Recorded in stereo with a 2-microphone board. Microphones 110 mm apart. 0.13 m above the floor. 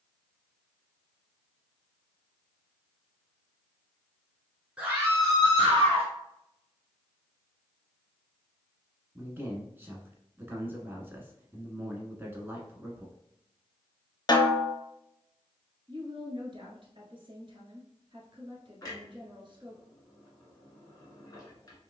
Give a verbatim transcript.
We again shout the guns arouse us in the morning with their delightful ripple. You will, no doubt, at the same time, have collected from the general scope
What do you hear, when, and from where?
4.8 s a scream: 10° right (ahead or behind), 1.5 m; by 6.1 s 55° right (ahead or behind), 1.9 m
9.2 s a man speaking: 20° right (ahead or behind), 1.0 m
14.3 s a snare drum: 40° left (ahead or behind), 0.7 m
15.9 s a woman speaking: 50° right (ahead or behind), 1.6 m
18.8 s a clunk: 30° left (ahead or behind), 1.9 m